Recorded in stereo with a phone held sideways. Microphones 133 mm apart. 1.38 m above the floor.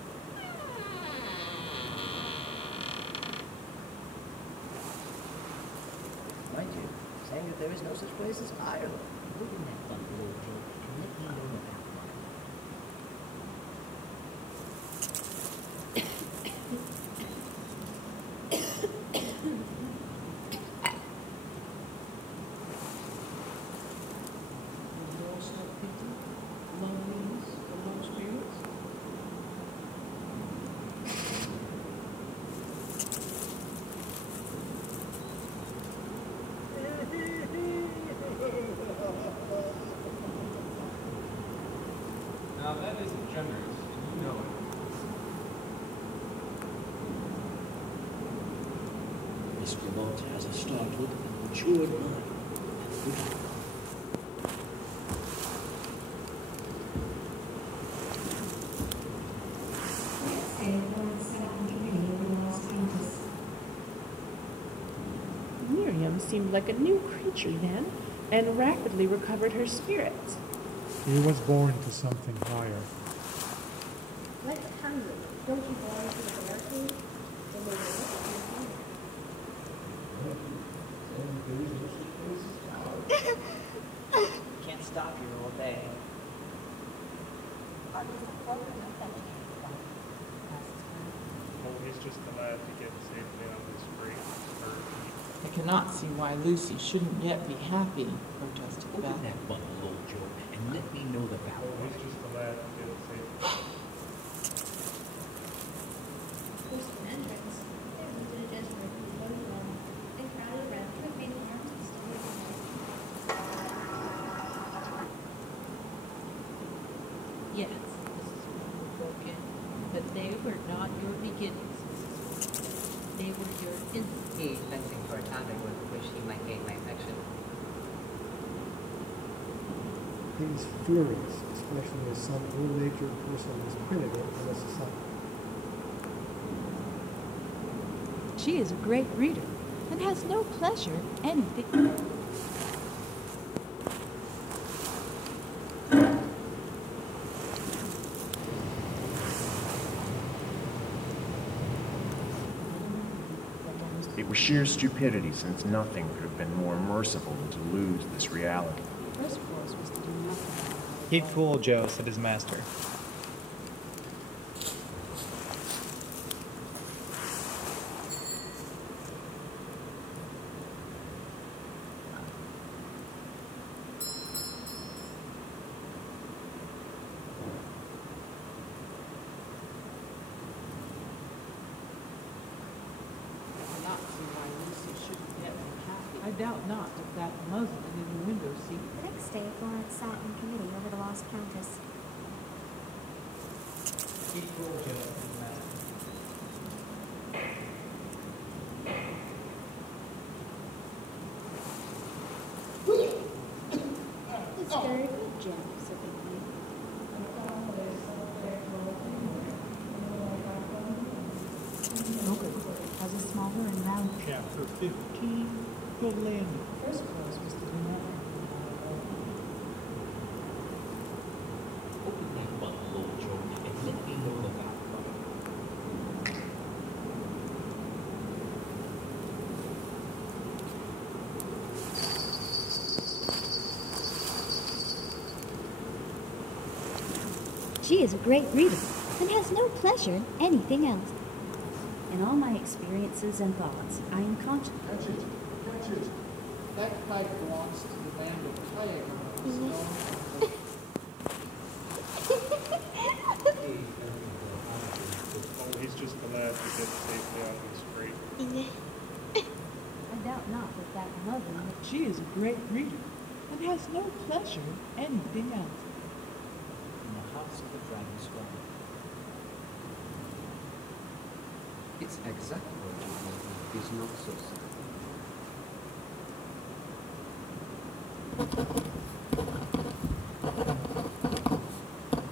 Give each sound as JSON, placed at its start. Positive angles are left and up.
{"t": 0.4, "sound": "a squeak", "side_deg": 40, "distance_m": 0.8}
{"t": 6.3, "sound": "a man speaking", "side_deg": 90, "distance_m": 1.6}
{"t": 9.4, "sound": "a man speaking", "side_deg": 85, "distance_m": 1.6}
{"t": 15.9, "sound": "a cough", "side_deg": -65, "distance_m": 1.9}
{"t": 20.8, "sound": "a clink", "side_deg": 10, "distance_m": 0.8}
{"t": 24.9, "sound": "a woman speaking", "side_deg": -85, "distance_m": 2.5}
{"t": 31.0, "sound": "a gunshot", "side_deg": -75, "distance_m": 1.6}
{"t": 36.7, "sound": "laughter", "side_deg": 55, "distance_m": 1.2}
{"t": 42.5, "sound": "a man speaking", "side_deg": 20, "distance_m": 10.0}
{"t": 49.5, "sound": "a man speaking", "side_deg": -85, "distance_m": 3.0}
{"t": 55.1, "sound": "a thud", "side_deg": -35, "distance_m": 1.7}
{"t": 60.2, "sound": "a woman speaking", "side_deg": -85, "distance_m": 9.0}
{"t": 65.6, "sound": "a woman speaking", "side_deg": -70, "distance_m": 0.9}
{"t": 71.1, "sound": "a man speaking", "side_deg": -70, "distance_m": 0.7}
{"t": 74.4, "sound": "a woman speaking", "side_deg": -35, "distance_m": 2.5}
{"t": 79.8, "sound": "a man speaking", "side_deg": -85, "distance_m": 9.0}
{"t": 83.1, "sound": "a gasp", "side_deg": 55, "distance_m": 0.7}
{"t": 84.5, "sound": "a man speaking", "side_deg": 35, "distance_m": 4.5}
{"t": 87.9, "sound": "a woman speaking", "side_deg": 45, "distance_m": 9.0}
{"t": 91.6, "sound": "a man speaking", "side_deg": 80, "distance_m": 1.9}
{"t": 95.4, "sound": "a woman speaking", "side_deg": -45, "distance_m": 1.3}
{"t": 98.9, "sound": "a man speaking", "side_deg": 80, "distance_m": 2.0}
{"t": 101.6, "sound": "a man speaking", "side_deg": -10, "distance_m": 7.0}
{"t": 103.4, "sound": "breathing", "side_deg": -40, "distance_m": 0.5}
{"t": 106.7, "sound": "a woman speaking", "side_deg": -70, "distance_m": 7.0}
{"t": 110.9, "sound": "a woman speaking", "side_deg": -85, "distance_m": 5.5}
{"t": 113.3, "sound": "a sliding door", "side_deg": 20, "distance_m": 1.4}
{"t": 117.5, "sound": "a woman speaking", "side_deg": 65, "distance_m": 1.7}
{"t": 124.4, "sound": "a man speaking", "side_deg": 5, "distance_m": 3.5}
{"t": 130.4, "sound": "a man speaking", "side_deg": -75, "distance_m": 1.2}
{"t": 138.4, "sound": "a woman speaking", "side_deg": -5, "distance_m": 0.5}
{"t": 141.7, "sound": "hammering", "side_deg": 15, "distance_m": 1.0}
{"t": 148.4, "sound": "a hiss", "side_deg": 35, "distance_m": 9.0}
{"t": 152.6, "sound": "a woman speaking", "side_deg": 55, "distance_m": 6.5}
{"t": 154.2, "sound": "a man speaking", "side_deg": 10, "distance_m": 1.1}
{"t": 159.1, "sound": "a woman speaking", "side_deg": 65, "distance_m": 3.5}
{"t": 161.1, "sound": "a man speaking", "side_deg": -60, "distance_m": 0.8}
{"t": 164.6, "sound": "footsteps", "side_deg": -45, "distance_m": 2.5}
{"t": 168.1, "sound": "a bicycle bell", "side_deg": -5, "distance_m": 10.0}
{"t": 174.0, "sound": "a doorbell", "side_deg": -15, "distance_m": 5.0}
{"t": 177.4, "sound": "a thud", "side_deg": 20, "distance_m": 8.0}
{"t": 183.6, "sound": "a woman speaking", "side_deg": 85, "distance_m": 3.5}
{"t": 186.2, "sound": "a woman speaking", "side_deg": -5, "distance_m": 1.6}
{"t": 189.0, "sound": "a woman speaking", "side_deg": -15, "distance_m": 1.5}
{"t": 194.3, "sound": "a man speaking", "side_deg": 30, "distance_m": 8.0}
{"t": 197.3, "sound": "a gunshot", "side_deg": -80, "distance_m": 2.5}
{"t": 202.8, "sound": "a shout", "side_deg": 40, "distance_m": 6.5}
{"t": 204.6, "sound": "a woman speaking", "side_deg": -85, "distance_m": 3.0}
{"t": 207.1, "sound": "a woman speaking", "side_deg": -30, "distance_m": 7.5}
{"t": 212.2, "sound": "a woman speaking", "side_deg": 30, "distance_m": 1.2}
{"t": 214.2, "sound": "a man speaking", "side_deg": -60, "distance_m": 1.1}
{"t": 216.7, "sound": "a woman speaking", "side_deg": -85, "distance_m": 6.0}
{"t": 222.1, "sound": "a man speaking", "side_deg": -50, "distance_m": 5.5}
{"t": 226.2, "sound": "a finger snap", "side_deg": -15, "distance_m": 4.5}
{"t": 231.9, "sound": "a bell", "side_deg": 55, "distance_m": 2.5}
{"t": 237.8, "sound": "a woman speaking", "side_deg": 60, "distance_m": 0.6}
{"t": 242.1, "sound": "a woman speaking", "side_deg": -65, "distance_m": 1.3}
{"t": 244.8, "sound": "a man speaking", "side_deg": -25, "distance_m": 8.5}
{"t": 246.8, "sound": "a woman speaking", "side_deg": -40, "distance_m": 3.0}
{"t": 249.4, "sound": "laughter", "side_deg": -40, "distance_m": 0.7}
{"t": 253.6, "sound": "a man speaking", "side_deg": -85, "distance_m": 4.0}
{"t": 255.6, "sound": "a man speaking", "side_deg": -75, "distance_m": 1.8}
{"t": 258.4, "sound": "laughter", "side_deg": 50, "distance_m": 0.6}
{"t": 260.1, "sound": "a woman speaking", "side_deg": -10, "distance_m": 1.6}
{"t": 261.8, "sound": "a woman speaking", "side_deg": 60, "distance_m": 1.1}
{"t": 267.0, "sound": "a man speaking", "side_deg": 45, "distance_m": 2.5}
{"t": 272.0, "sound": "a man speaking", "side_deg": 0, "distance_m": 1.9}
{"t": 278.3, "sound": "writing", "side_deg": 40, "distance_m": 1.3}